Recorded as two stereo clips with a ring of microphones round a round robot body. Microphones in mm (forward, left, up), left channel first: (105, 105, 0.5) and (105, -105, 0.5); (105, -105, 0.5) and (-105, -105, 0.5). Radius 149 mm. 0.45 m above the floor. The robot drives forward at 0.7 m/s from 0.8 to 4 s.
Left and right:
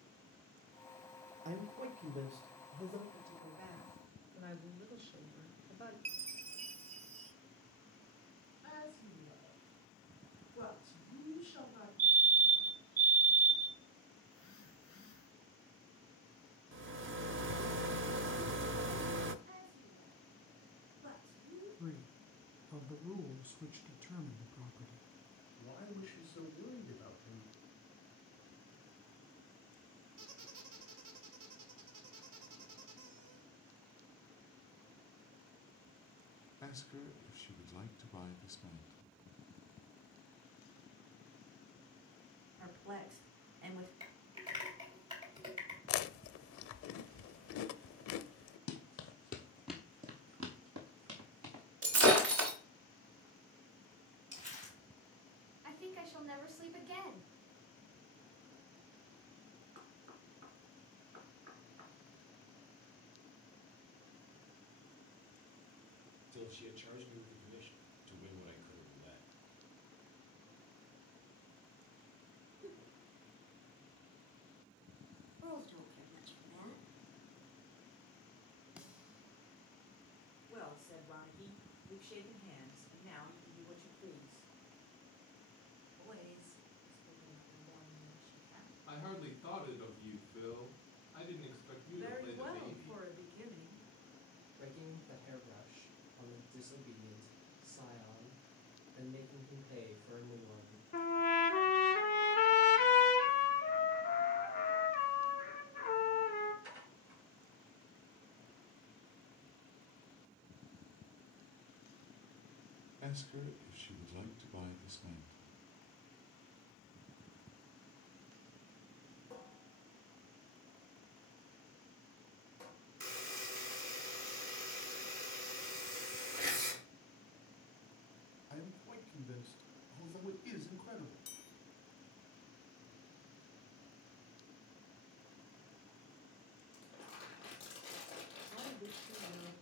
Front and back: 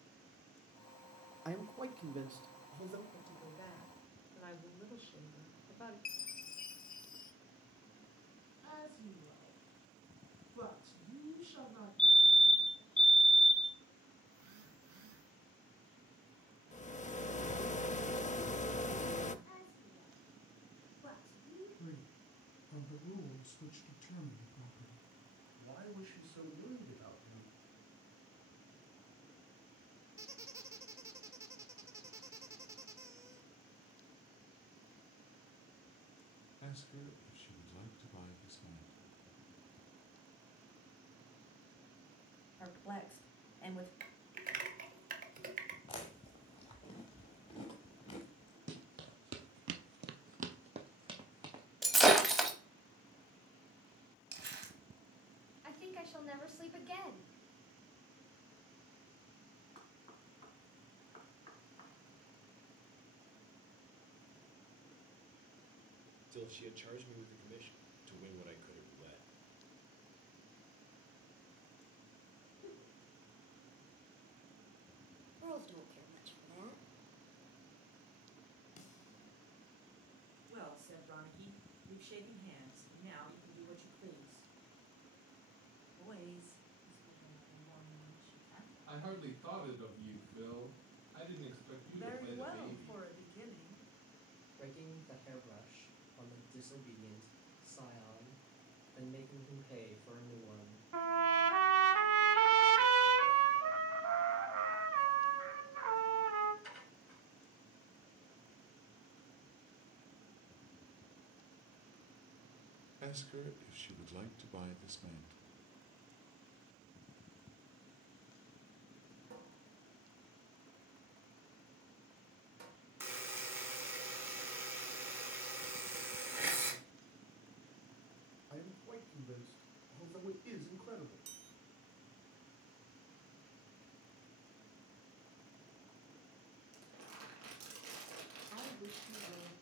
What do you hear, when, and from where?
1.4 s a man speaking: 95° right, 0.9 m; by 3.0 s 160° right, 1.4 m
3.1 s a woman speaking: 60° right, 1.9 m; by 6.0 s 80° right, 1.7 m
6.0 s a chime: 35° right, 0.6 m
8.6 s a woman speaking: 160° left, 4 m
12.0 s a fire alarm: 85° right, 2 m
14.2 s a phone buzzing: 160° left, 3 m
16.7 s a rattle: 60° right, 0.7 m
19.4 s a woman speaking: 60° right, 4.5 m
21.8 s a man speaking: 15° right, 1.1 m
25.6 s a woman speaking: 150° left, 1.8 m
30.2 s a squeak: 105° right, 0.8 m
36.6 s a man speaking: 30° left, 0.9 m
42.6 s a woman speaking: 80° right, 2.5 m
44.0 s typing on a keyboard: 155° right, 1.3 m
45.9 s chewing: 75° left, 0.5 m
48.7 s running footsteps: 115° left, 1.3 m; by 51.6 s 110° right, 2.5 m
51.8 s breaking glass: 90° right, 1.6 m
54.3 s crumpling: 140° right, 2 m
55.6 s a woman speaking: 95° right, 4 m
59.8 s knocking: 60° right, 4 m
66.3 s a man speaking: 140° right, 1.4 m
72.6 s a giggle: 85° right, 5 m
75.4 s a woman speaking: 125° right, 1.7 m
78.8 s a snare drum: 10° right, 0.9 m
80.5 s a man speaking: straight behind, 1.4 m
86.0 s a woman speaking: 80° right, 5 m
88.9 s a man speaking: 165° left, 3 m
91.9 s a woman speaking: 75° right, 2.5 m
94.6 s a man speaking: 85° right, 1.8 m
100.9 s a trumpet: 155° left, 0.6 m
106.6 s dishes clattering: 90° right, 4.5 m
113.0 s a man speaking: 135° right, 1.1 m
119.3 s a cupboard door: 165° left, 1.2 m
123.0 s a buzzer: 105° right, 1.8 m
128.5 s a man speaking: 105° left, 1.2 m
131.3 s a chime: 135° left, 0.7 m
136.7 s crumpling: 165° left, 3 m
138.5 s a woman speaking: 135° right, 1.3 m